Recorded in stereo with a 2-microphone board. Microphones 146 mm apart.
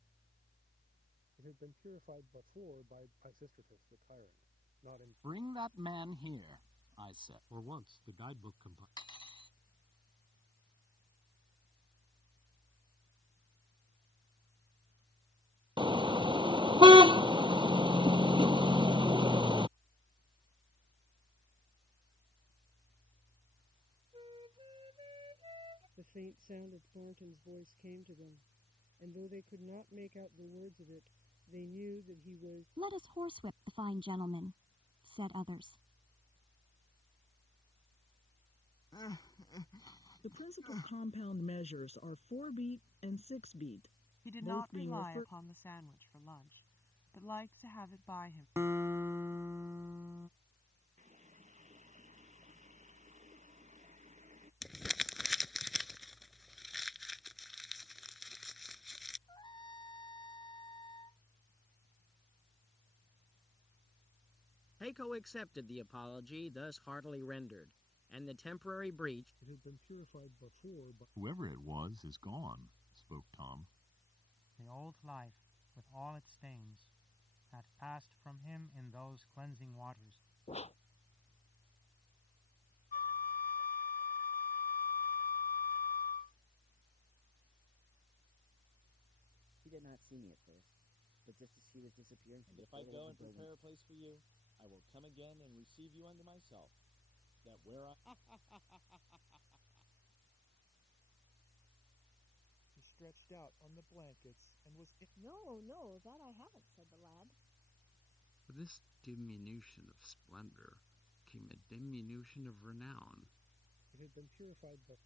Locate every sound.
1.4 s a man speaking: 75° right (ahead or behind); by 5.1 s 65° right (ahead or behind)
5.2 s a man speaking: 35° right (ahead or behind)
7.5 s a man speaking: 35° right (ahead or behind)
9.0 s cutlery clinking: 30° left (ahead or behind)
15.8 s a car horn: 30° right (ahead or behind)
24.1 s a flute: 40° right (ahead or behind)
26.0 s a woman speaking: 65° right (ahead or behind)
32.8 s a woman speaking: 35° right (ahead or behind)
38.9 s crying: 30° left (ahead or behind)
40.2 s a woman speaking: 55° left (ahead or behind)
44.2 s a woman speaking: 15° left (ahead or behind)
48.6 s a guitar: 20° right (ahead or behind)
51.0 s a running tap: 55° right (ahead or behind)
54.6 s crumpling: centre (ahead or behind)
59.3 s a trumpet: 30° left (ahead or behind)
64.8 s a man speaking: 5° left (ahead or behind)
69.4 s a man speaking: 55° left (ahead or behind)
71.2 s a man speaking: 30° right (ahead or behind)
74.6 s a man speaking: 5° right (ahead or behind)
80.5 s a whoosh: 45° left (ahead or behind)
82.9 s a flute: 65° left (ahead or behind)
89.7 s a man speaking: 75° right (ahead or behind)
92.5 s a man speaking: 35° right (ahead or behind)
98.0 s laughter: centre (ahead or behind)
102.8 s a man speaking: 20° left (ahead or behind)
105.2 s a woman speaking: 15° right (ahead or behind)
108.5 s a man speaking: 5° left (ahead or behind)
113.9 s a man speaking: 55° right (ahead or behind)